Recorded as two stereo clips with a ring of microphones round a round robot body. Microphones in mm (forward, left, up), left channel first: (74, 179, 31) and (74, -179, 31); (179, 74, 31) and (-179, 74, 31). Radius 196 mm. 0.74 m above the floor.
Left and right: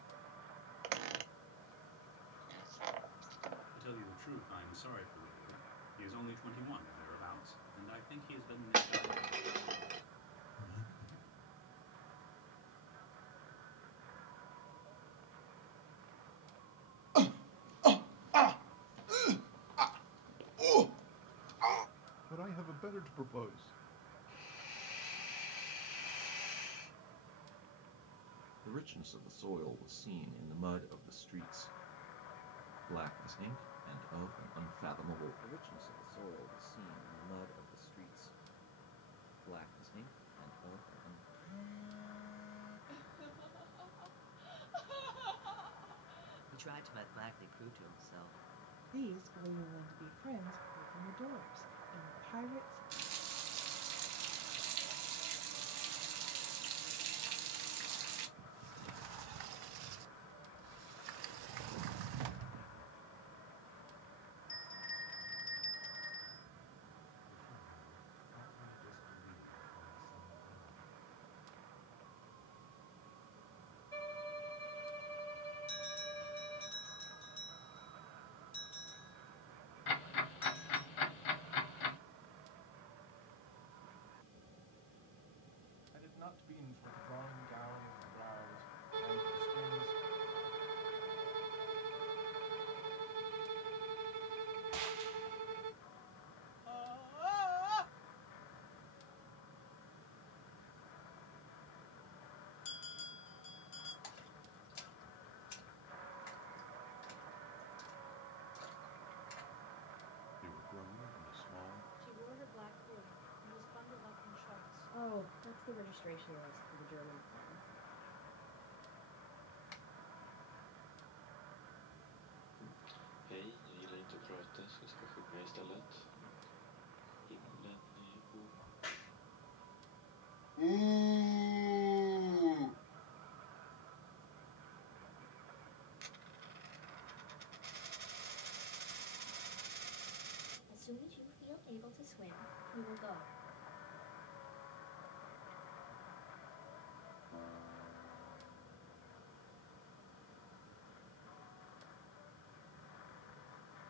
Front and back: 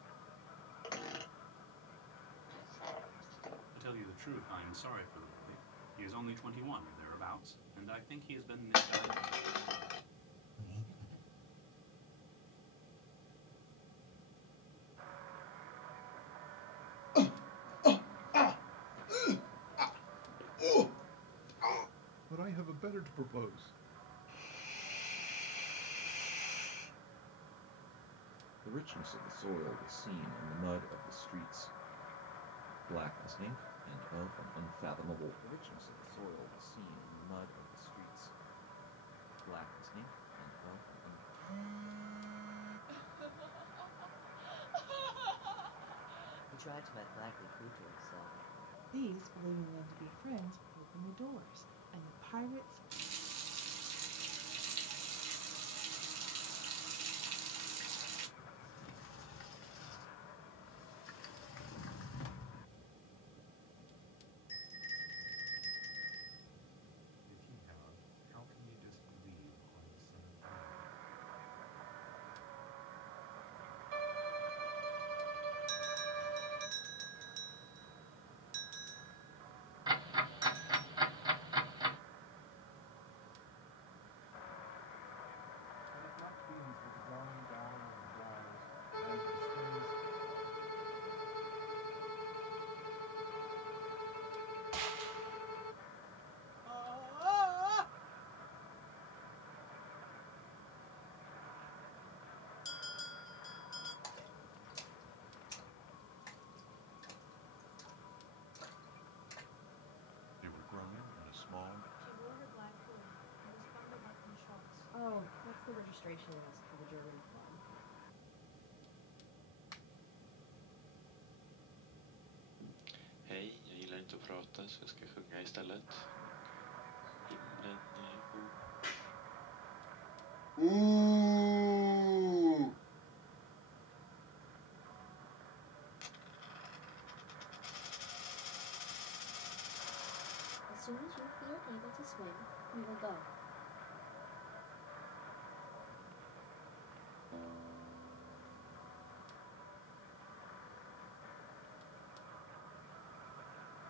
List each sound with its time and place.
0.8 s a squeak: 80° right, 0.8 m
3.8 s a man speaking: 145° left, 1.9 m
8.7 s breaking glass: 20° right, 1.2 m
10.6 s breathing: 135° left, 2 m
17.1 s a shout: 65° right, 0.9 m
22.3 s a man speaking: 175° left, 0.7 m
24.3 s a hiss: 70° left, 2.5 m
28.6 s a man speaking: 120° right, 0.8 m
35.4 s a man speaking: 25° left, 0.7 m
41.3 s a phone buzzing: 150° left, 1.0 m
42.9 s laughter: straight behind, 1.9 m
46.5 s a man speaking: 75° right, 0.9 m
48.9 s a woman speaking: 145° right, 0.6 m
52.9 s a running tap: 125° right, 0.9 m
58.4 s a sliding door: 60° right, 0.5 m
64.5 s a bell: 20° left, 2.5 m
67.3 s a man speaking: 140° left, 2.5 m
73.9 s a violin: 175° left, 1.3 m
75.7 s a bell: 165° left, 1.5 m
79.9 s ticking: 100° left, 1.9 m
85.9 s a man speaking: 80° right, 2.0 m
88.9 s a violin: 55° right, 1.2 m
94.7 s a gunshot: 135° right, 0.6 m
96.7 s a scream: 100° left, 2.5 m
102.7 s a bell: 80° left, 2.5 m
104.0 s a splash: 80° left, 3 m
110.4 s a man speaking: straight behind, 0.9 m
112.0 s a woman speaking: straight ahead, 1.6 m
114.9 s a woman speaking: 25° left, 1.4 m
119.7 s a finger snap: 80° left, 3 m
122.6 s singing: 170° left, 1.0 m
128.6 s a crack: 70° left, 2.5 m
130.6 s a shout: 80° left, 1.6 m
136.0 s a dropped coin: 25° right, 0.9 m
140.7 s a woman speaking: 80° left, 2.5 m
147.3 s a guitar: 125° left, 1.1 m